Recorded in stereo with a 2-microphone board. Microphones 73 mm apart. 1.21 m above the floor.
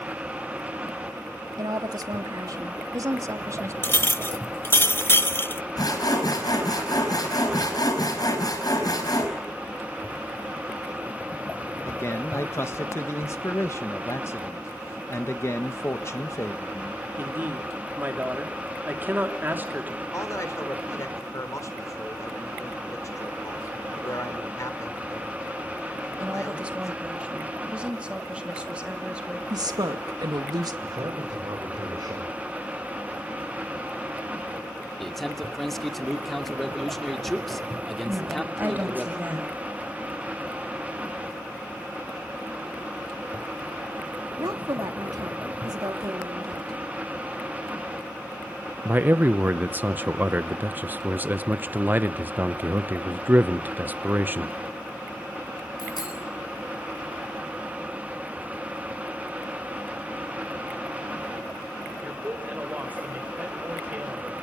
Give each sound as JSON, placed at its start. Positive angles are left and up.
{"t": 1.6, "sound": "a woman speaking", "side_deg": -75, "distance_m": 3.0}
{"t": 3.8, "sound": "a clink", "side_deg": 35, "distance_m": 0.5}
{"t": 5.8, "sound": "sawing", "side_deg": 70, "distance_m": 5.5}
{"t": 11.8, "sound": "a man speaking", "side_deg": 40, "distance_m": 1.6}
{"t": 17.2, "sound": "a woman speaking", "side_deg": -30, "distance_m": 3.0}
{"t": 20.1, "sound": "a man speaking", "side_deg": 50, "distance_m": 3.5}
{"t": 26.2, "sound": "a woman speaking", "side_deg": -15, "distance_m": 2.0}
{"t": 29.5, "sound": "a woman speaking", "side_deg": -70, "distance_m": 2.0}
{"t": 30.8, "sound": "a man speaking", "side_deg": -70, "distance_m": 6.0}
{"t": 35.0, "sound": "a man speaking", "side_deg": 5, "distance_m": 2.5}
{"t": 38.1, "sound": "a woman speaking", "side_deg": -25, "distance_m": 6.5}
{"t": 44.4, "sound": "a woman speaking", "side_deg": -70, "distance_m": 3.0}
{"t": 48.9, "sound": "a man speaking", "side_deg": -25, "distance_m": 0.8}
{"t": 55.8, "sound": "a bicycle bell", "side_deg": 90, "distance_m": 9.0}
{"t": 62.0, "sound": "a woman speaking", "side_deg": -25, "distance_m": 4.5}